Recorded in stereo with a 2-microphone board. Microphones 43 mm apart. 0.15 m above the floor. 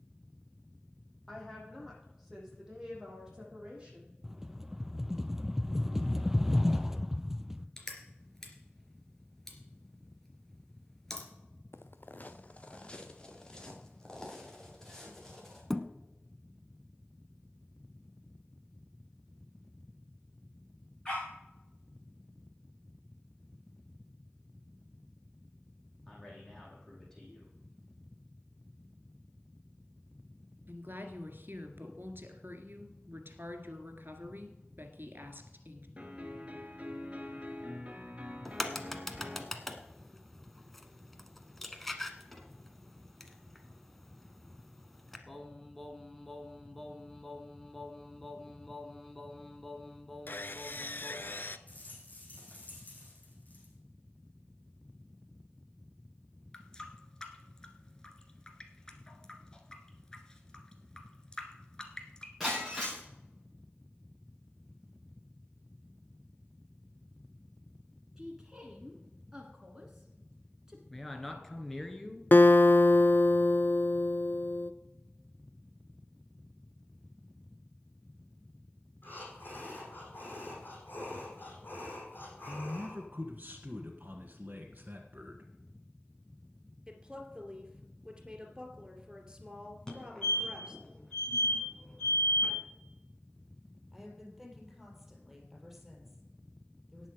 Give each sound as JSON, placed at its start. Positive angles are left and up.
{"t": 1.3, "sound": "a woman speaking", "side_deg": 10, "distance_m": 5.5}
{"t": 4.2, "sound": "a rattle", "side_deg": -5, "distance_m": 0.6}
{"t": 7.8, "sound": "crushing", "side_deg": 10, "distance_m": 3.0}
{"t": 11.7, "sound": "footsteps", "side_deg": 75, "distance_m": 0.8}
{"t": 15.7, "sound": "a thud", "side_deg": 10, "distance_m": 0.7}
{"t": 21.1, "sound": "a dog barking", "side_deg": 20, "distance_m": 6.0}
{"t": 26.1, "sound": "a man speaking", "side_deg": 15, "distance_m": 6.0}
{"t": 30.7, "sound": "a woman speaking", "side_deg": -55, "distance_m": 1.9}
{"t": 36.0, "sound": "a piano", "side_deg": -30, "distance_m": 1.9}
{"t": 38.5, "sound": "a crack", "side_deg": 5, "distance_m": 1.1}
{"t": 45.3, "sound": "singing", "side_deg": 5, "distance_m": 1.1}
{"t": 50.3, "sound": "sawing", "side_deg": 55, "distance_m": 0.6}
{"t": 51.7, "sound": "a rattle", "side_deg": 40, "distance_m": 5.0}
{"t": 56.5, "sound": "a running tap", "side_deg": 15, "distance_m": 1.6}
{"t": 62.4, "sound": "breaking glass", "side_deg": -5, "distance_m": 6.5}
{"t": 68.2, "sound": "a woman speaking", "side_deg": -15, "distance_m": 1.4}
{"t": 70.9, "sound": "a man speaking", "side_deg": 5, "distance_m": 1.9}
{"t": 72.3, "sound": "a guitar", "side_deg": 55, "distance_m": 0.5}
{"t": 79.0, "sound": "breathing", "side_deg": 50, "distance_m": 4.5}
{"t": 82.5, "sound": "a man speaking", "side_deg": -40, "distance_m": 1.4}
{"t": 86.9, "sound": "a woman speaking", "side_deg": -20, "distance_m": 2.5}
{"t": 89.9, "sound": "a fire alarm", "side_deg": 15, "distance_m": 2.0}
{"t": 93.9, "sound": "a woman speaking", "side_deg": -5, "distance_m": 3.5}